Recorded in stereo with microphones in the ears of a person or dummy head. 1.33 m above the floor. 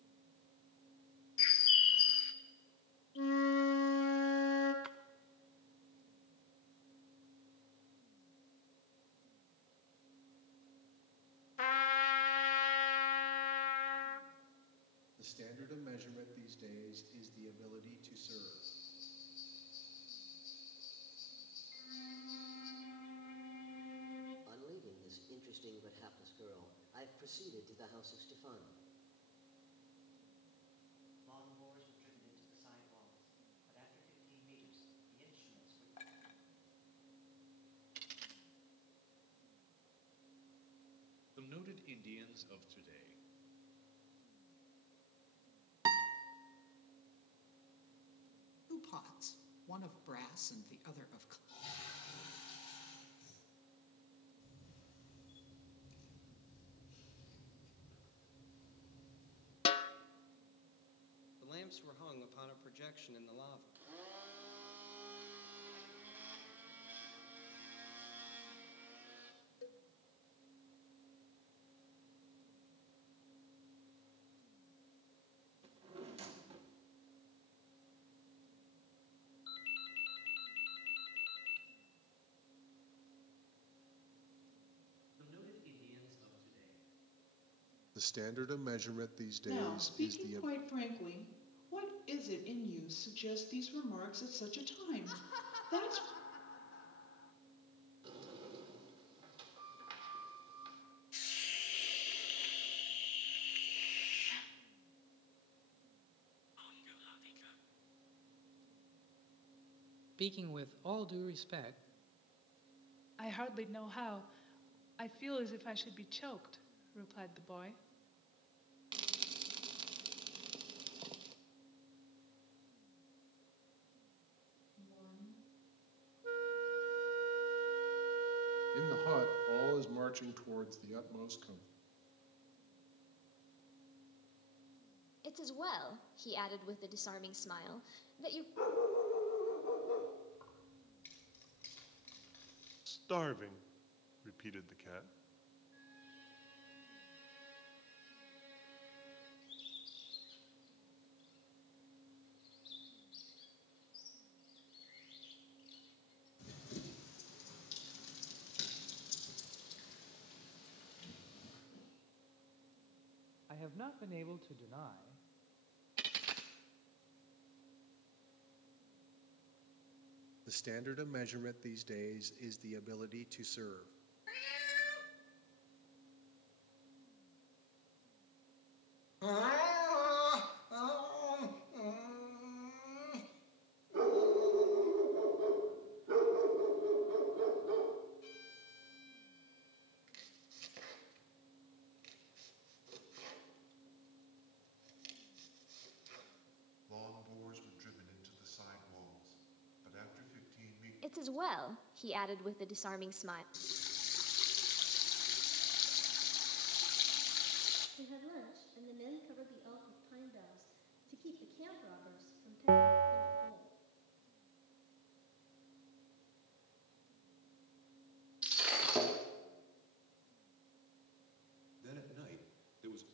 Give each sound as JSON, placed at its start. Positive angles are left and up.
{"t": 1.4, "sound": "a bird", "side_deg": 75, "distance_m": 1.3}
{"t": 3.1, "sound": "a flute", "side_deg": 75, "distance_m": 2.0}
{"t": 4.8, "sound": "a splash", "side_deg": -5, "distance_m": 0.6}
{"t": 11.6, "sound": "a trumpet", "side_deg": 45, "distance_m": 1.2}
{"t": 15.2, "sound": "a man speaking", "side_deg": -40, "distance_m": 1.9}
{"t": 18.3, "sound": "a bell", "side_deg": 50, "distance_m": 7.0}
{"t": 21.7, "sound": "a flute", "side_deg": 45, "distance_m": 2.5}
{"t": 24.5, "sound": "a man speaking", "side_deg": -15, "distance_m": 2.5}
{"t": 31.2, "sound": "a man speaking", "side_deg": -10, "distance_m": 7.5}
{"t": 36.0, "sound": "a clink", "side_deg": 40, "distance_m": 1.3}
{"t": 38.0, "sound": "a dropped coin", "side_deg": -50, "distance_m": 1.1}
{"t": 41.4, "sound": "a man speaking", "side_deg": -50, "distance_m": 1.5}
{"t": 45.9, "sound": "a guitar", "side_deg": -25, "distance_m": 1.2}
{"t": 48.7, "sound": "a woman speaking", "side_deg": 60, "distance_m": 1.4}
{"t": 51.5, "sound": "a toilet flushing", "side_deg": 35, "distance_m": 9.5}
{"t": 54.4, "sound": "a camera shutter", "side_deg": 45, "distance_m": 3.5}
{"t": 59.6, "sound": "a snare drum", "side_deg": 30, "distance_m": 0.6}
{"t": 61.4, "sound": "a man speaking", "side_deg": 55, "distance_m": 1.1}
{"t": 63.8, "sound": "a blender", "side_deg": -15, "distance_m": 2.5}
{"t": 69.6, "sound": "a cowbell", "side_deg": 70, "distance_m": 0.8}
{"t": 75.6, "sound": "a drawer", "side_deg": -30, "distance_m": 1.4}
{"t": 79.5, "sound": "a ringtone", "side_deg": 30, "distance_m": 1.0}
{"t": 85.2, "sound": "a man speaking", "side_deg": -85, "distance_m": 10.0}
{"t": 88.0, "sound": "a man speaking", "side_deg": -25, "distance_m": 0.6}
{"t": 89.5, "sound": "a woman speaking", "side_deg": 45, "distance_m": 3.0}
{"t": 95.1, "sound": "laughter", "side_deg": 60, "distance_m": 1.3}
{"t": 98.0, "sound": "a sliding door", "side_deg": -30, "distance_m": 3.0}
{"t": 101.1, "sound": "a hiss", "side_deg": 35, "distance_m": 1.0}
{"t": 106.6, "sound": "whispering", "side_deg": 75, "distance_m": 1.2}
{"t": 110.2, "sound": "a man speaking", "side_deg": -30, "distance_m": 0.6}
{"t": 113.2, "sound": "a woman speaking", "side_deg": 5, "distance_m": 0.8}
{"t": 118.9, "sound": "frying", "side_deg": -25, "distance_m": 0.7}
{"t": 124.8, "sound": "a woman speaking", "side_deg": 20, "distance_m": 7.0}
{"t": 126.2, "sound": "a flute", "side_deg": -45, "distance_m": 0.7}
{"t": 128.7, "sound": "a man speaking", "side_deg": -85, "distance_m": 1.5}
{"t": 135.2, "sound": "a woman speaking", "side_deg": 20, "distance_m": 0.9}
{"t": 138.6, "sound": "a dog barking", "side_deg": 75, "distance_m": 3.5}
{"t": 140.3, "sound": "keys jangling", "side_deg": 15, "distance_m": 4.0}
{"t": 142.9, "sound": "a man speaking", "side_deg": 5, "distance_m": 0.6}
{"t": 145.7, "sound": "a violin", "side_deg": -15, "distance_m": 8.5}
{"t": 149.4, "sound": "a bird", "side_deg": 30, "distance_m": 5.0}
{"t": 156.4, "sound": "running footsteps", "side_deg": 60, "distance_m": 3.0}
{"t": 161.7, "sound": "a whoosh", "side_deg": 80, "distance_m": 6.0}
{"t": 163.5, "sound": "a man speaking", "side_deg": -30, "distance_m": 0.6}
{"t": 166.0, "sound": "a dropped coin", "side_deg": -20, "distance_m": 0.7}
{"t": 170.5, "sound": "a man speaking", "side_deg": -40, "distance_m": 0.5}
{"t": 174.3, "sound": "a cat meowing", "side_deg": 50, "distance_m": 0.8}
{"t": 179.2, "sound": "crying", "side_deg": 60, "distance_m": 1.4}
{"t": 183.9, "sound": "a dog barking", "side_deg": -75, "distance_m": 4.5}
{"t": 188.2, "sound": "a violin", "side_deg": 70, "distance_m": 9.0}
{"t": 190.1, "sound": "chopping", "side_deg": -55, "distance_m": 1.9}
{"t": 196.9, "sound": "a man speaking", "side_deg": -75, "distance_m": 5.5}
{"t": 201.0, "sound": "a woman speaking", "side_deg": 0, "distance_m": 0.6}
{"t": 203.5, "sound": "a running tap", "side_deg": 55, "distance_m": 1.4}
{"t": 208.0, "sound": "a woman speaking", "side_deg": -50, "distance_m": 2.5}
{"t": 212.7, "sound": "a bell", "side_deg": -60, "distance_m": 0.5}
{"t": 218.4, "sound": "breaking glass", "side_deg": -10, "distance_m": 6.5}
{"t": 221.8, "sound": "a man speaking", "side_deg": -60, "distance_m": 3.0}